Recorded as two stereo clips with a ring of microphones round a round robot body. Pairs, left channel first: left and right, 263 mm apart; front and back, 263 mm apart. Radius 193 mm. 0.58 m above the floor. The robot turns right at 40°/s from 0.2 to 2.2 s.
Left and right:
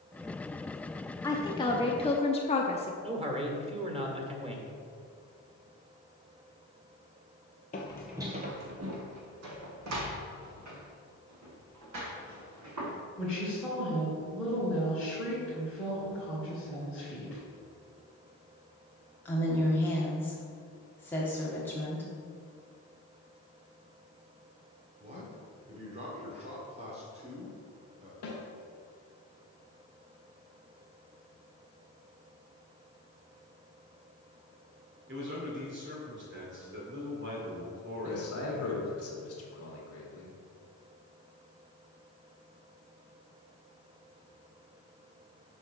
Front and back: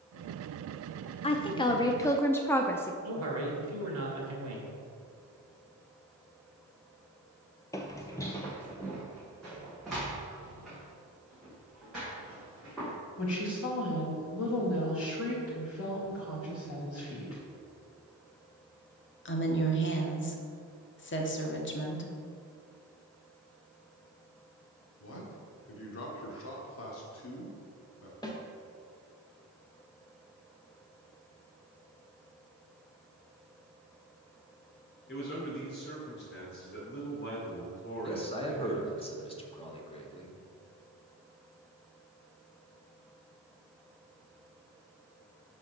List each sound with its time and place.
1.2 s a woman speaking: 30° left, 0.6 m; by 2.9 s 70° left, 0.6 m
3.0 s a man speaking: 155° right, 1.8 m
7.7 s footsteps: 65° left, 0.6 m; by 13.0 s 90° right, 4 m
13.2 s a woman speaking: 5° left, 2 m
19.2 s a woman speaking: 10° left, 1.2 m
25.0 s a man speaking: 25° right, 1.4 m
28.2 s a snare drum: 75° left, 1.5 m
35.1 s a man speaking: 45° right, 2 m
38.0 s a man speaking: 65° left, 1.7 m